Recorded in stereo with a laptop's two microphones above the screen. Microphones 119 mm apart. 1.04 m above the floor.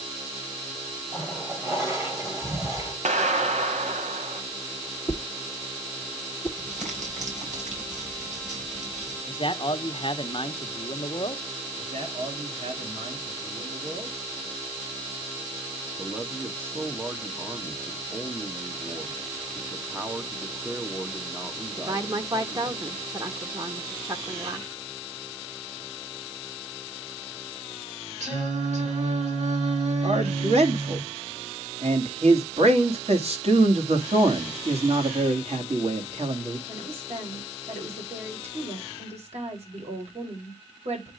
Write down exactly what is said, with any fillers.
Is that all you have in mind to do in the world? Is that all you have in mind to do in the world? The levy of so large an army could only mean war, if the power to declare war did not reside. Divide my five thousand, said Uncle John with his chuckling laugh. Are dreadful, and his brains festooned the thorn is not a very happy way of telling the... And it was then that it was the fairy Tula in disguise of the old woman, who had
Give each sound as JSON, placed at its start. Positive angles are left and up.
{"t": 1.1, "sound": "a toilet flushing", "side_deg": -25, "distance_m": 2.5}
{"t": 3.0, "sound": "a clap", "side_deg": -80, "distance_m": 1.6}
{"t": 5.1, "sound": "a whoosh", "side_deg": 10, "distance_m": 0.7}
{"t": 6.6, "sound": "crumpling", "side_deg": -85, "distance_m": 4.5}
{"t": 9.3, "sound": "a man speaking", "side_deg": 45, "distance_m": 0.9}
{"t": 11.8, "sound": "a man speaking", "side_deg": -65, "distance_m": 1.8}
{"t": 16.0, "sound": "a man speaking", "side_deg": -20, "distance_m": 1.0}
{"t": 21.8, "sound": "a woman speaking", "side_deg": -35, "distance_m": 1.6}
{"t": 28.2, "sound": "singing", "side_deg": -80, "distance_m": 4.0}
{"t": 30.0, "sound": "a man speaking", "side_deg": -60, "distance_m": 2.5}
{"t": 36.7, "sound": "a woman speaking", "side_deg": -70, "distance_m": 5.0}